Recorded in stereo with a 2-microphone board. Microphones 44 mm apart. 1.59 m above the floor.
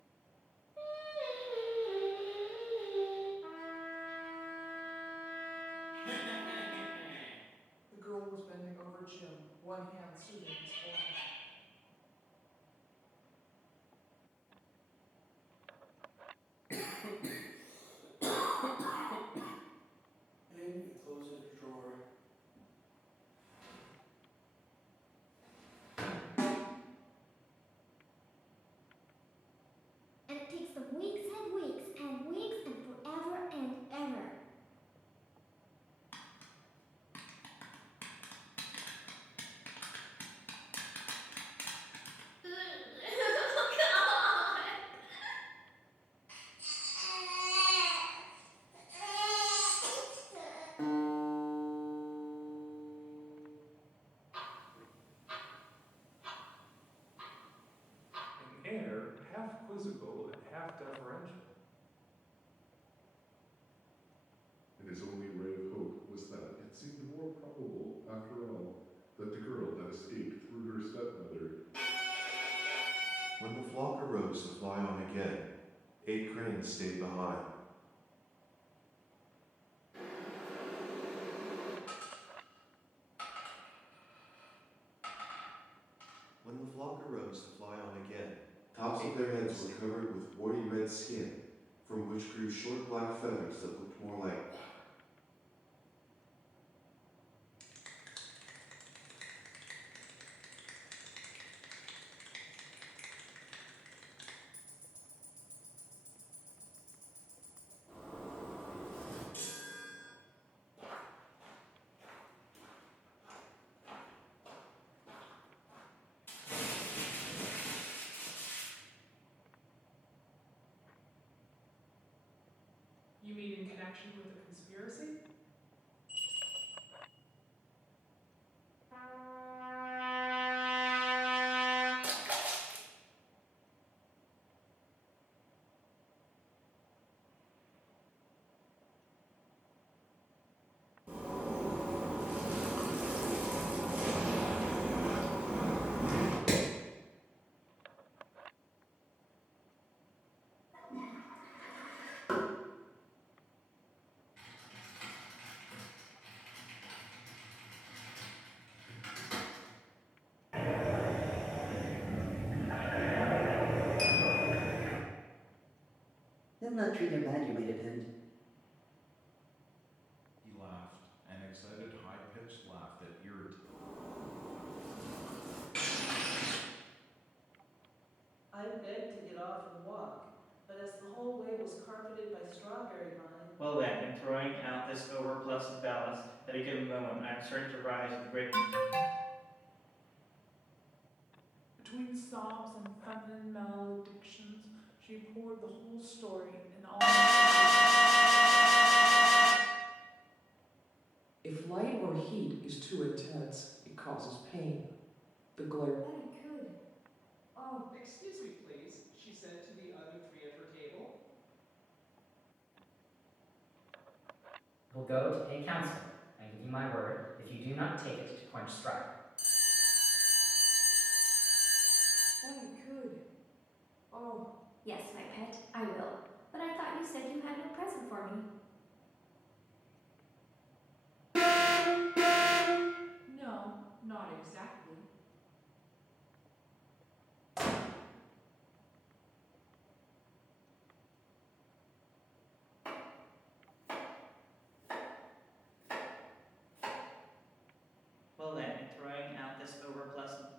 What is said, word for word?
The girl was bending over Jim, one hand soothing his forehead. Amy closed the drawer. And it takes them weeks and weeks and weeks and forever and ever. Air, half quizzical and half deferential. And his only ray of hope was that it seemed more probable, after all, that the girl had escaped through her stepmother. When the flock arose to fly on again, eight cranes stayed behind. When the flock arose to fly on again, tops of their heads were covered with warty red skin, from which grew short black feathers that looked more like You mean in connection with a conspiracy? I'm not sure they're mad you made it in. He laughed, an excited, high-pitched laugh that irritated. I begged to get off and walk, but as the whole way was carpeted by strawberry vine. Well then, in throwing out this overplus ballast, at a given moment I am certain to rise with great. Between sobs and feminine maledictions, she poured the whole story in all. If light or heat is too intense, it causes pain. The glare. Oh, good. Oh, excuse me, please, she said to the other three at her table. We'll go to a council. I give you my word, if you do not take it to quench strife. Oh, good. Oh. Yes, my pet, I will. But I thought you said you had no present for me. No, not exactly. Well then, throwing out this overplus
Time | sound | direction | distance
0.8 | singing | 30° left (ahead or behind) | 1.2 m
3.4 | a trumpet | 5° left (ahead or behind) | 0.7 m
5.9 | laughter | 35° left (ahead or behind) | 0.8 m
7.9 | a woman speaking | 65° left (ahead or behind) | 1.5 m
10.2 | laughter | 75° left (ahead or behind) | 0.8 m
16.7 | a cough | 60° left (ahead or behind) | 0.6 m
20.5 | a drawer | 5° right (ahead or behind) | 1.5 m
26.4 | a snare drum | 65° left (ahead or behind) | 1.0 m
30.3 | a woman speaking | 15° left (ahead or behind) | 0.5 m
36.1 | tapping | 50° left (ahead or behind) | 0.6 m
42.4 | crying | 30° left (ahead or behind) | 1.2 m
46.3 | a baby crying | 40° left (ahead or behind) | 1.6 m
50.8 | a guitar | 50° left (ahead or behind) | 0.9 m
54.3 | ticking | 20° right (ahead or behind) | 0.8 m
58.4 | a man speaking | 10° right (ahead or behind) | 0.9 m
64.8 | a man speaking | 30° left (ahead or behind) | 1.4 m
71.7 | a violin | 25° left (ahead or behind) | 1.0 m
73.4 | a man speaking | 40° right (ahead or behind) | 0.6 m
79.9 | boiling | 5° left (ahead or behind) | 1.8 m
81.9 | a dropped coin | 40° left (ahead or behind) | 1.2 m
86.4 | a man speaking | 25° right (ahead or behind) | 0.7 m
88.7 | a man speaking | 65° left (ahead or behind) | 1.3 m
94.5 | whispering | 30° left (ahead or behind) | 1.8 m
97.6 | a finger snap | 20° left (ahead or behind) | 0.6 m
104.5 | ticking | 20° right (ahead or behind) | 1.7 m
107.9 | a zipper | 20° left (ahead or behind) | 1.2 m
109.3 | a chime | 50° left (ahead or behind) | 0.5 m
110.8 | footsteps | 20° right (ahead or behind) | 1.7 m
116.3 | crumpling | 55° left (ahead or behind) | 0.7 m
123.2 | a woman speaking | 10° right (ahead or behind) | 1.5 m
126.1 | a bell | 15° right (ahead or behind) | 1.5 m
128.9 | a trumpet | 20° right (ahead or behind) | 1.2 m
132.0 | a splash | 35° right (ahead or behind) | 0.6 m
141.1 | a zipper | 35° right (ahead or behind) | 0.9 m
146.5 | hammering | 10° left (ahead or behind) | 1.5 m
150.7 | a toilet flushing | 60° left (ahead or behind) | 1.4 m
152.3 | knocking | 10° right (ahead or behind) | 1.3 m
154.4 | typing on a keyboard | 15° left (ahead or behind) | 1.5 m
160.5 | breathing | 5° left (ahead or behind) | 1.2 m
164.0 | a clink | 15° left (ahead or behind) | 1.1 m
166.6 | a man speaking | centre (ahead or behind) | 0.6 m
170.4 | a man speaking | 35° right (ahead or behind) | 0.9 m
173.6 | a zipper | 10° left (ahead or behind) | 1.2 m
175.8 | a bird | 20° left (ahead or behind) | 0.5 m
178.5 | a woman speaking | 5° right (ahead or behind) | 1.5 m
183.6 | a man speaking | 45° left (ahead or behind) | 1.4 m
188.5 | an alarm | 45° left (ahead or behind) | 0.5 m
191.8 | a woman speaking | 10° right (ahead or behind) | 0.9 m
197.0 | an alarm | 5° left (ahead or behind) | 0.5 m
201.4 | a woman speaking | 15° left (ahead or behind) | 1.0 m
206.0 | a woman speaking | 80° left | 1.5 m
207.9 | a woman speaking | 30° left (ahead or behind) | 1.6 m
214.9 | a man speaking | 55° left (ahead or behind) | 1.7 m
219.4 | a bell | 25° right (ahead or behind) | 0.5 m
222.4 | a woman speaking | 45° left (ahead or behind) | 1.4 m
224.8 | a woman speaking | 50° left (ahead or behind) | 0.9 m
231.3 | an alarm | 20° right (ahead or behind) | 1.4 m
233.3 | a woman speaking | 20° right (ahead or behind) | 1.5 m
237.6 | a gunshot | centre (ahead or behind) | 0.8 m
242.8 | chopping | 30° left (ahead or behind) | 1.8 m
248.4 | a man speaking | 10° right (ahead or behind) | 0.9 m